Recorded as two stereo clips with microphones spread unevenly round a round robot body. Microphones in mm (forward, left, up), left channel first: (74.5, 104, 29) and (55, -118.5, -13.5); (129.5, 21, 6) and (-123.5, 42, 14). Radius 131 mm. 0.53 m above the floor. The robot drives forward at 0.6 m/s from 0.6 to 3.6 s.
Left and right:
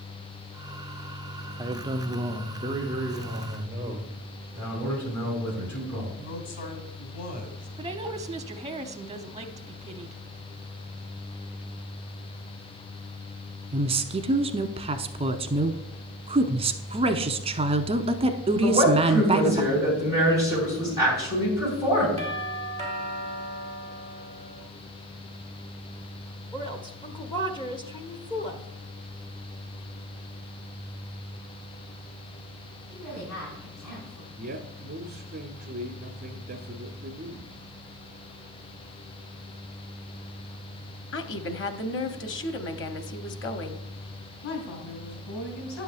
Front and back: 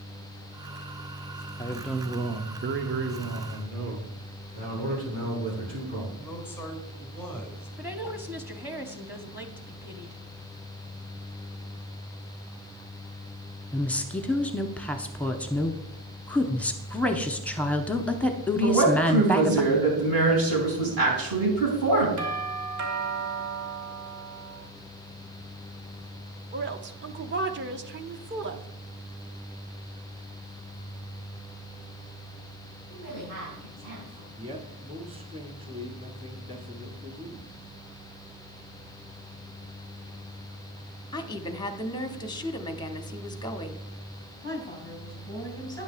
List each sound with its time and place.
1.6 s a man speaking: 60° right, 0.7 m; by 4.2 s 165° right, 1.2 m
4.5 s a man speaking: 115° left, 6 m
6.2 s a man speaking: 75° left, 2.5 m
7.8 s a woman speaking: 110° right, 0.8 m
13.7 s a woman speaking: 85° right, 0.8 m
18.6 s a woman speaking: 140° left, 4.5 m
22.2 s a doorbell: 165° left, 2.5 m
26.5 s a woman speaking: 160° left, 0.9 m
32.9 s a woman speaking: 130° left, 4 m
34.4 s a man speaking: 125° right, 1.6 m
41.1 s a woman speaking: 65° left, 1.0 m
44.4 s a woman speaking: 70° left, 3 m